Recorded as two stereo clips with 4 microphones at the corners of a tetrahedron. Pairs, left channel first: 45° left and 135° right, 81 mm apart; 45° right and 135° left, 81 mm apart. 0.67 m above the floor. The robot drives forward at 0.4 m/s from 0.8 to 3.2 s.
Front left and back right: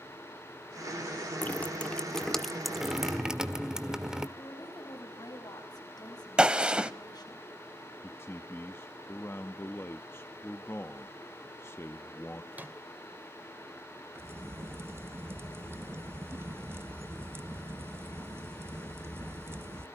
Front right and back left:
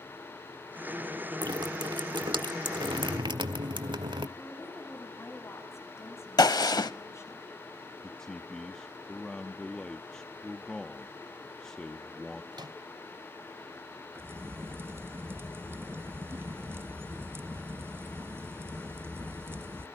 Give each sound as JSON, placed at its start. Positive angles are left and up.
{"t": 1.4, "sound": "dripping", "azimuth_deg": 110, "distance_m": 0.8}
{"t": 4.4, "sound": "a woman speaking", "azimuth_deg": 10, "distance_m": 5.5}
{"t": 6.4, "sound": "a gunshot", "azimuth_deg": -60, "distance_m": 0.7}
{"t": 8.0, "sound": "a man speaking", "azimuth_deg": 35, "distance_m": 0.7}
{"t": 12.5, "sound": "a microwave", "azimuth_deg": 155, "distance_m": 2.0}
{"t": 14.2, "sound": "a crack", "azimuth_deg": -175, "distance_m": 0.5}